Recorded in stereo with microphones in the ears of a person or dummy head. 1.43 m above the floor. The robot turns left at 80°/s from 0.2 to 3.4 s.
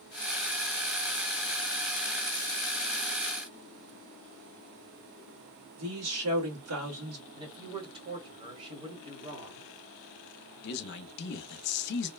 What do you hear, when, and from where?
5.8 s a man speaking: 85° right, 1.3 m
7.3 s a man speaking: 30° right (ahead or behind), 1.1 m
10.6 s a man speaking: 65° left (ahead or behind), 0.6 m